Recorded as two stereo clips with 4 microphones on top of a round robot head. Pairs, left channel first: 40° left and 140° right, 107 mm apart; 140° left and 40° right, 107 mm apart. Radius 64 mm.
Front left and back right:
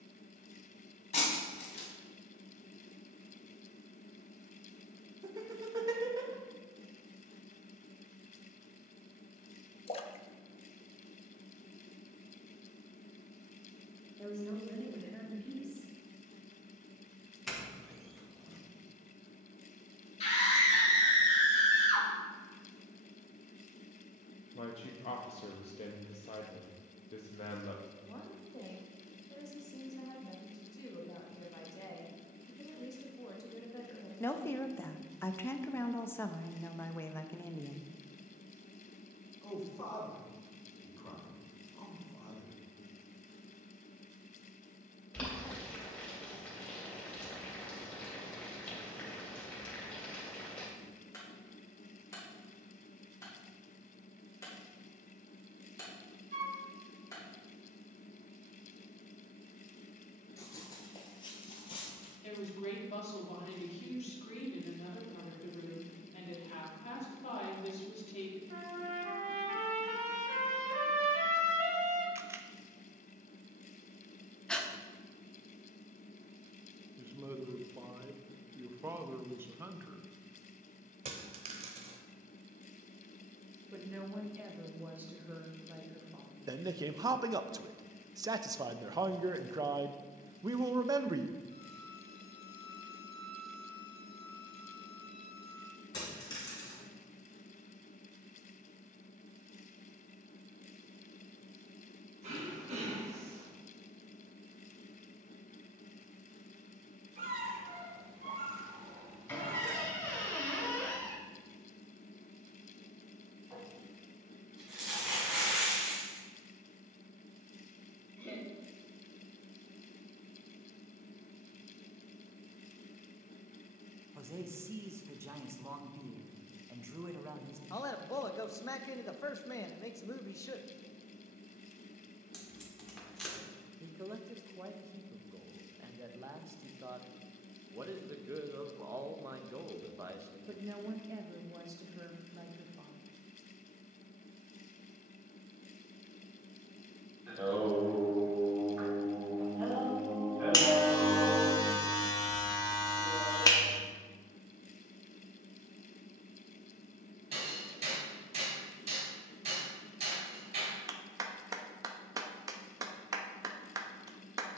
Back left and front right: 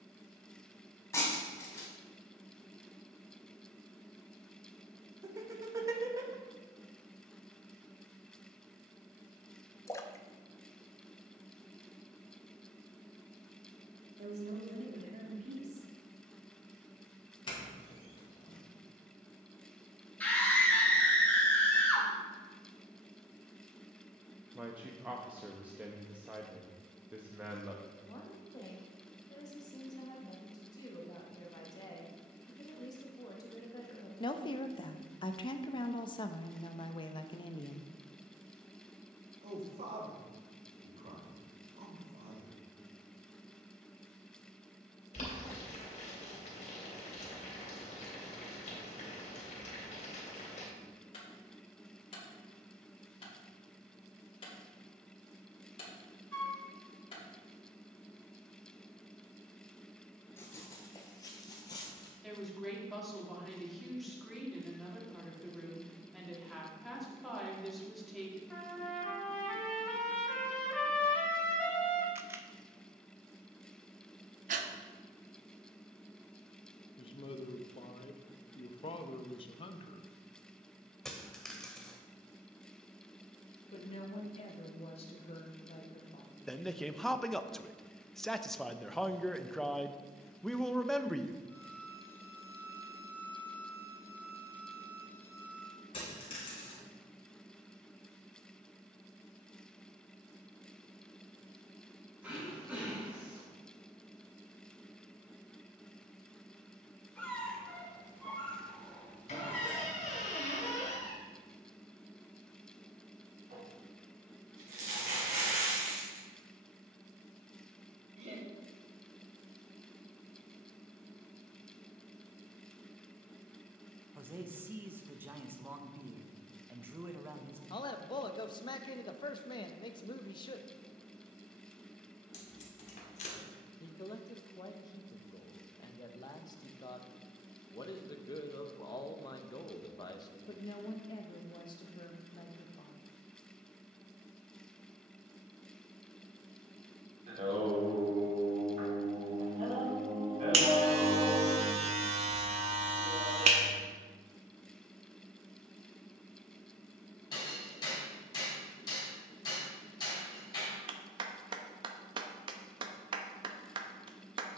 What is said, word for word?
There was no living with her in peace. My chief officer was standing beside me. This man looked. One would think that as he seems to have nothing to do about here by day, he could at least afford to go to bed early. No fear of that. I've tramped around all summer and know my way like an Indian. Oh, Father, he cried. Oh, Father. There was great bustle behind a huge screen in another part of the room, and at half past five this was taken. His mother replied, "Your father was a hunter." But no one ever was to her like her father. Then they came hopping up to it, satisfied their hunger, and cried, "We will remember you." Jose seized the giant's long beard and drew it around his neck. I'll let a bullet go smack into the first man and makes move he should. He collected quite a heap of gold, and at last he thought, "What is the good of all my gold if I stay?" But no one ever was to her like her father. Hello. Hello. Hello.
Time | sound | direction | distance
1.1 | breaking glass | 75° left | 1.9 m
5.2 | laughter | 95° right | 1.1 m
9.9 | a splash | 75° left | 0.6 m
14.2 | a woman speaking | 40° right | 2 m
17.5 | a doorbell | 130° left | 2.0 m
20.2 | a scream | 65° left | 1.2 m
24.6 | a man speaking | 35° left | 0.7 m
28.0 | a woman speaking | 90° left | 1.5 m
34.2 | a woman speaking | 110° left | 0.6 m
39.4 | a man speaking | 20° right | 1.7 m
45.1 | boiling | 120° left | 3 m
51.1 | a clunk | 105° left | 2.5 m
56.3 | a flute | 145° right | 3.5 m
60.4 | running footsteps | 85° left | 0.9 m
62.2 | a woman speaking | 50° left | 2 m
68.5 | a trumpet | 140° right | 1.4 m
72.2 | a camera shutter | 90° right | 0.7 m
74.5 | breathing | 40° right | 0.7 m
77.0 | a man speaking | 160° left | 0.7 m
81.0 | a dropped coin | 140° right | 0.7 m
83.7 | a woman speaking | 150° left | 1.1 m
86.5 | a man speaking | 140° right | 0.5 m
91.5 | a violin | 70° left | 1.6 m
95.9 | a dropped coin | 100° left | 3 m
102.2 | throat clearing | 120° right | 3 m
107.2 | a squeak | 145° right | 1.7 m
109.3 | a squeak | 115° left | 3.5 m
113.5 | crumpling | 55° right | 3.5 m
118.2 | laughter | 30° right | 2.5 m
124.2 | a man speaking | 95° right | 0.8 m
127.7 | a man speaking | 100° left | 0.6 m
132.3 | tape being pulled | 125° left | 1.7 m
133.8 | a man speaking | 170° left | 0.7 m
140.5 | a woman speaking | 170° left | 0.7 m
147.3 | singing | 65° right | 2.5 m
150.5 | a buzzer | 15° right | 1.1 m
157.3 | hammering | 170° right | 3 m
160.9 | a clap | 85° right | 0.7 m